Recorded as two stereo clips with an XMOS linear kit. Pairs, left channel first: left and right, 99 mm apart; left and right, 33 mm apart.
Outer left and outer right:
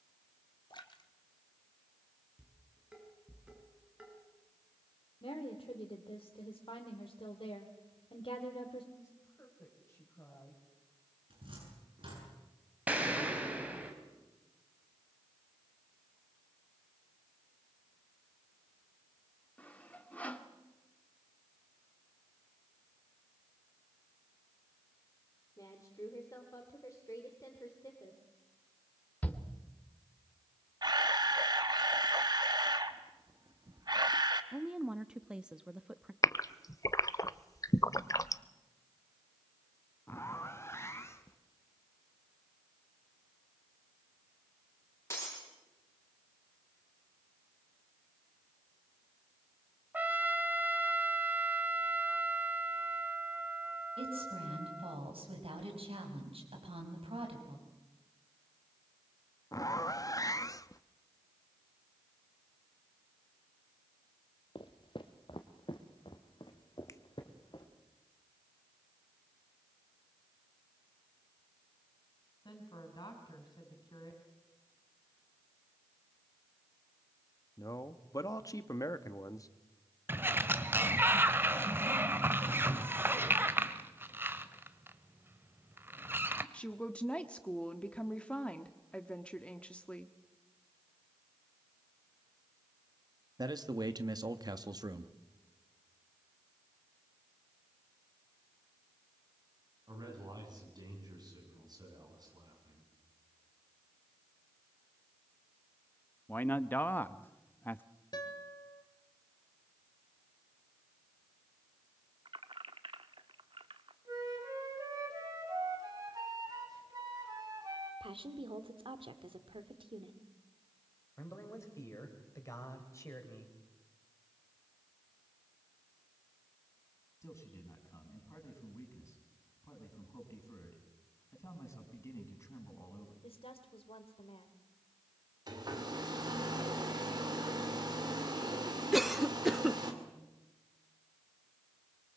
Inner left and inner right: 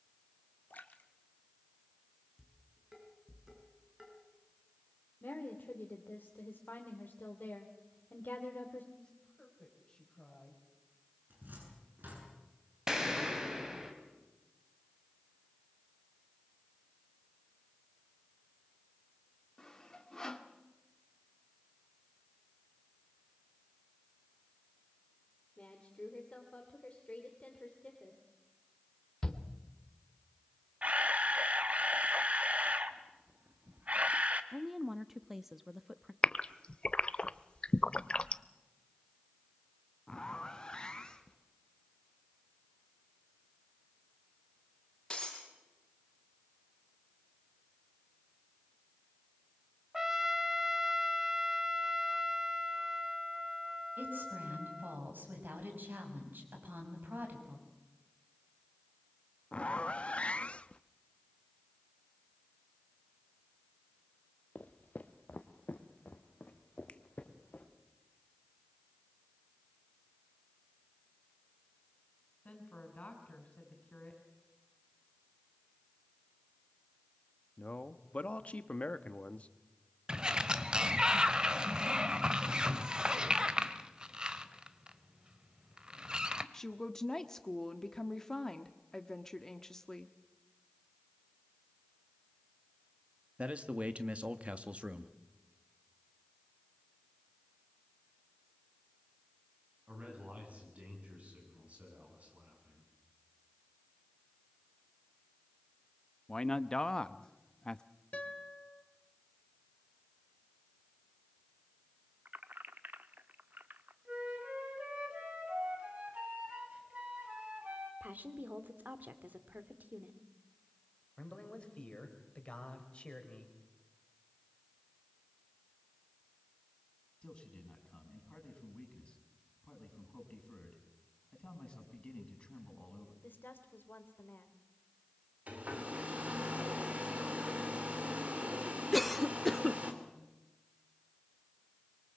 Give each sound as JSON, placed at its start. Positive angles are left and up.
{"t": 0.7, "sound": "a splash", "side_deg": 50, "distance_m": 1.6}
{"t": 2.4, "sound": "dishes clattering", "side_deg": -10, "distance_m": 7.0}
{"t": 5.2, "sound": "a woman speaking", "side_deg": 60, "distance_m": 2.5}
{"t": 8.9, "sound": "a woman speaking", "side_deg": 30, "distance_m": 4.0}
{"t": 11.3, "sound": "a cupboard door", "side_deg": -60, "distance_m": 8.0}
{"t": 12.9, "sound": "an explosion", "side_deg": -15, "distance_m": 3.5}
{"t": 19.6, "sound": "sawing", "side_deg": 15, "distance_m": 1.8}
{"t": 25.6, "sound": "a woman speaking", "side_deg": 35, "distance_m": 2.5}
{"t": 29.2, "sound": "a shout", "side_deg": 15, "distance_m": 2.5}
{"t": 30.8, "sound": "a camera shutter", "side_deg": -45, "distance_m": 1.2}
{"t": 34.5, "sound": "a woman speaking", "side_deg": -10, "distance_m": 0.7}
{"t": 36.2, "sound": "a gasp", "side_deg": 35, "distance_m": 0.7}
{"t": 40.1, "sound": "a zipper", "side_deg": 25, "distance_m": 1.7}
{"t": 45.1, "sound": "breaking glass", "side_deg": 25, "distance_m": 6.5}
{"t": 49.9, "sound": "a trumpet", "side_deg": -15, "distance_m": 1.0}
{"t": 54.0, "sound": "a woman speaking", "side_deg": -70, "distance_m": 5.5}
{"t": 59.5, "sound": "a zipper", "side_deg": 35, "distance_m": 0.5}
{"t": 64.5, "sound": "footsteps", "side_deg": 55, "distance_m": 1.3}
{"t": 66.9, "sound": "a finger snap", "side_deg": 30, "distance_m": 0.6}
{"t": 72.5, "sound": "a woman speaking", "side_deg": 45, "distance_m": 5.5}
{"t": 77.6, "sound": "a man speaking", "side_deg": 35, "distance_m": 1.2}
{"t": 80.1, "sound": "a sliding door", "side_deg": -25, "distance_m": 1.1}
{"t": 86.5, "sound": "a woman speaking", "side_deg": 10, "distance_m": 1.1}
{"t": 93.4, "sound": "a man speaking", "side_deg": -40, "distance_m": 1.3}
{"t": 99.9, "sound": "a man speaking", "side_deg": -45, "distance_m": 8.0}
{"t": 106.3, "sound": "a man speaking", "side_deg": 20, "distance_m": 0.8}
{"t": 108.1, "sound": "a guitar", "side_deg": 45, "distance_m": 3.0}
{"t": 112.2, "sound": "keys jangling", "side_deg": -65, "distance_m": 0.8}
{"t": 114.0, "sound": "a flute", "side_deg": -40, "distance_m": 5.5}
{"t": 118.0, "sound": "a woman speaking", "side_deg": -60, "distance_m": 1.9}
{"t": 121.2, "sound": "a man speaking", "side_deg": 30, "distance_m": 4.0}
{"t": 127.2, "sound": "a man speaking", "side_deg": 30, "distance_m": 6.0}
{"t": 133.2, "sound": "a woman speaking", "side_deg": 75, "distance_m": 2.5}
{"t": 135.5, "sound": "a hair dryer", "side_deg": -45, "distance_m": 3.0}
{"t": 138.9, "sound": "a cough", "side_deg": 0, "distance_m": 0.7}